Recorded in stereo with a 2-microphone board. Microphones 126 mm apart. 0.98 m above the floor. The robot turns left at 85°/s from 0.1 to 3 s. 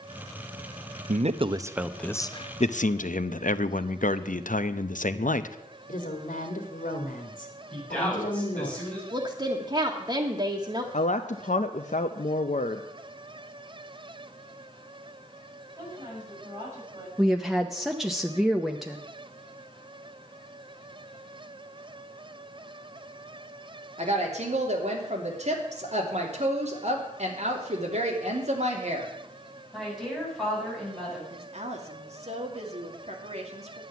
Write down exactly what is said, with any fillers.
Nicholas felt this. It seemed to him that everyone regarded the Italian in the same light. It is a land of romance. He doubts as soon as looks didn't count them days, no. I'll act upon it without more word. We have had such a severe winter. I got a tingle that went from the tips of my toes up and out through the very ends of my hair. My dear father and mother. Miss Allison was so busy with preparations for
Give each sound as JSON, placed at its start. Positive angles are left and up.
{"t": 1.1, "sound": "a man speaking", "azimuth_deg": -110, "distance_m": 0.7}
{"t": 5.9, "sound": "a woman speaking", "side_deg": 85, "distance_m": 1.7}
{"t": 7.7, "sound": "a man speaking", "side_deg": 10, "distance_m": 6.0}
{"t": 9.1, "sound": "a woman speaking", "side_deg": -35, "distance_m": 1.3}
{"t": 10.9, "sound": "a woman speaking", "side_deg": 65, "distance_m": 0.6}
{"t": 15.8, "sound": "a woman speaking", "side_deg": -25, "distance_m": 7.0}
{"t": 17.2, "sound": "a woman speaking", "side_deg": 0, "distance_m": 0.7}
{"t": 24.0, "sound": "a woman speaking", "side_deg": -55, "distance_m": 3.0}
{"t": 29.7, "sound": "a woman speaking", "side_deg": 0, "distance_m": 8.0}
{"t": 31.3, "sound": "a woman speaking", "side_deg": -55, "distance_m": 2.5}